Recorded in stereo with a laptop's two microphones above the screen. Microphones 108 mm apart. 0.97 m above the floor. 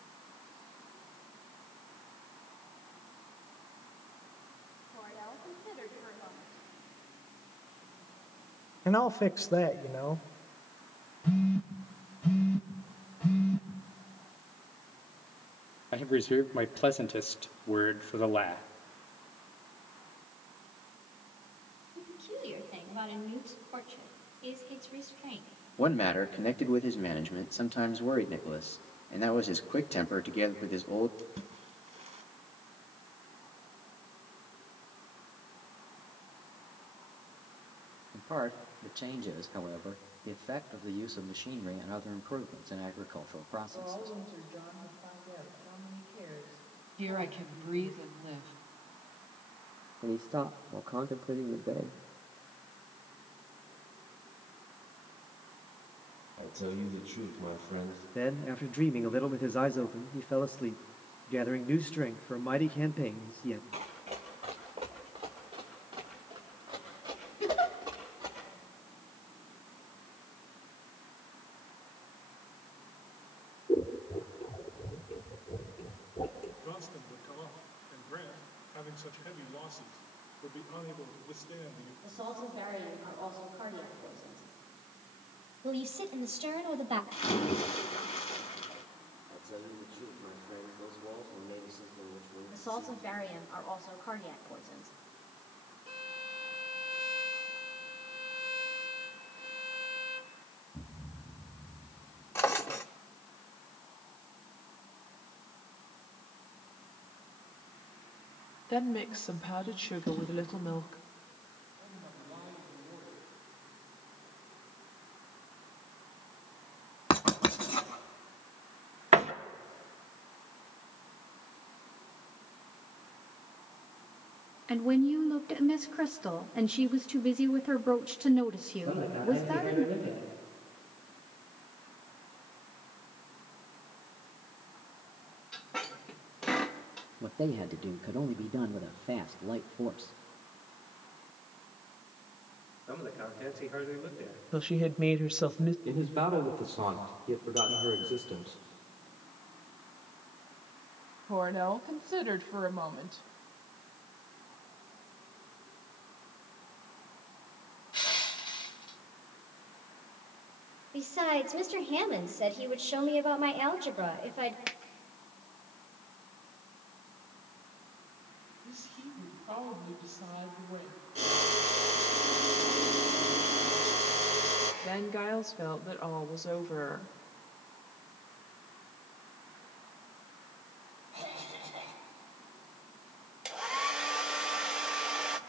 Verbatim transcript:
Coriel considered for a moment. And I'll fix that, you know. I have reserved my pleasantest word for the lad. The peculiar thing about a Newt's portrait is its restraint. One matter connected with his management sometimes worried Nicholas, and that was his quick temper together with his old... In part, the change is, however, the effect of the use of machinery and other improvements in agricultural processes. For all Windsor, John would find out how many cares. Here I can breathe and live. And he stopped while contemplating the bay. I tell you the truth, my friend. Then, after dreaming a little with his eyes open, he fell asleep, gathering new strength for mighty campaigns yet. Johnston would come up, and Grant, having such heavy losses, would be unable to withstand the... Assault and burying are also cardiac poisons. Will you sit in the stern or the back? I tell you the truth, my friend. Those walls were made of something which one... Assault and barium are also cardiac poisons. Then mix some powdered sugar with a little milk. And when you looked at Miss Crystal and she was too busy with her brooch to notice you, was that an... What they had to do could only be done with a fast, light force. Some of the contents he hardly looked at. Till she had made herself miss... In his battle with the sonnet, he had forgotten her existence. Cornell considered for a moment. Besides, Mister Hammond said he would show me about my algebra if I'd... This he would probably decide when. Then Giles felt that all was over.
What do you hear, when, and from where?
4.9 s a woman speaking: 40° left (ahead or behind), 6 m
8.8 s a man speaking: 30° left (ahead or behind), 0.8 m
11.2 s a phone buzzing: 15° left (ahead or behind), 1.2 m
15.9 s a man speaking: 60° left (ahead or behind), 0.6 m
21.9 s a woman speaking: 75° right (ahead or behind), 3 m
25.8 s a man speaking: 65° left (ahead or behind), 1.0 m
31.2 s a splash: 75° right (ahead or behind), 1.5 m
38.1 s a man speaking: 35° right (ahead or behind), 0.9 m
43.7 s a woman speaking: 30° right (ahead or behind), 3.5 m
47.0 s a woman speaking: 75° right (ahead or behind), 1.5 m
50.0 s a man speaking: 35° right (ahead or behind), 0.6 m
56.4 s a man speaking: 85° right, 5 m
58.1 s a man speaking: 15° left (ahead or behind), 0.5 m
63.7 s running footsteps: 75° right (ahead or behind), 3 m; by 68.4 s 30° right (ahead or behind), 8 m
67.4 s a giggle: 65° left (ahead or behind), 1.1 m
73.7 s scissors: 65° left (ahead or behind), 1.9 m
76.6 s a man speaking: 55° left (ahead or behind), 4.5 m
82.0 s a woman speaking: 40° right (ahead or behind), 7 m
85.6 s a woman speaking: 60° right (ahead or behind), 1.6 m
87.1 s a splash: 70° left (ahead or behind), 1.8 m
89.3 s a man speaking: 40° right (ahead or behind), 8.5 m
92.5 s a woman speaking: 25° left (ahead or behind), 2 m
95.9 s a violin: 60° right (ahead or behind), 1.1 m
100.7 s a thud: 35° left (ahead or behind), 2.5 m
102.3 s a drawer: 20° left (ahead or behind), 0.7 m
108.7 s a woman speaking: 50° left (ahead or behind), 1.2 m
110.1 s footsteps: 30° right (ahead or behind), 8.5 m
111.8 s a man speaking: 55° right (ahead or behind), 7 m
117.1 s writing: 50° left (ahead or behind), 1.5 m
119.1 s a door slam: 75° right (ahead or behind), 0.7 m
124.7 s a woman speaking: 5° right (ahead or behind), 1.1 m
128.8 s a man speaking: 85° right, 9 m
135.5 s a squeak: 5° left (ahead or behind), 0.8 m
137.2 s a man speaking: 45° right (ahead or behind), 0.6 m
142.9 s a man speaking: 5° right (ahead or behind), 5 m
144.5 s a woman speaking: 5° right (ahead or behind), 0.8 m
145.8 s a man speaking: 70° right (ahead or behind), 1.7 m
147.6 s a clink: 5° right (ahead or behind), 3.5 m
151.3 s a woman speaking: 40° right (ahead or behind), 0.9 m
157.9 s crushing: 40° left (ahead or behind), 0.7 m
160.9 s a woman speaking: 75° right (ahead or behind), 1.6 m
164.7 s a finger snap: 5° right (ahead or behind), 0.9 m
168.6 s a woman speaking: 70° right (ahead or behind), 5 m
171.2 s a drill: 80° right, 3 m
174.8 s a woman speaking: 30° left (ahead or behind), 1.0 m
181.1 s a cough: 70° right (ahead or behind), 5.5 m
183.4 s a hair dryer: 5° right (ahead or behind), 1.0 m